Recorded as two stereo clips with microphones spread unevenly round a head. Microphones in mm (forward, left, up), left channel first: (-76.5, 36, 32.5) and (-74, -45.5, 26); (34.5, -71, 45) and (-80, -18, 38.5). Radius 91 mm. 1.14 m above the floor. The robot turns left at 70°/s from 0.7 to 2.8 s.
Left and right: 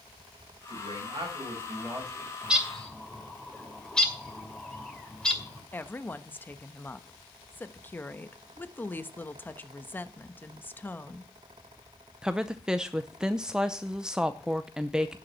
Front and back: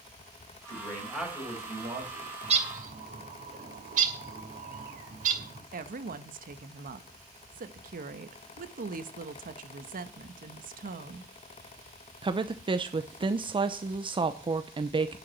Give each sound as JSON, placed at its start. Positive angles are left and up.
{"t": 0.7, "sound": "a man speaking", "azimuth_deg": -85, "distance_m": 6.0}
{"t": 2.4, "sound": "a bird", "azimuth_deg": -165, "distance_m": 2.5}
{"t": 5.7, "sound": "a woman speaking", "azimuth_deg": 160, "distance_m": 1.2}
{"t": 12.2, "sound": "a woman speaking", "azimuth_deg": -165, "distance_m": 0.8}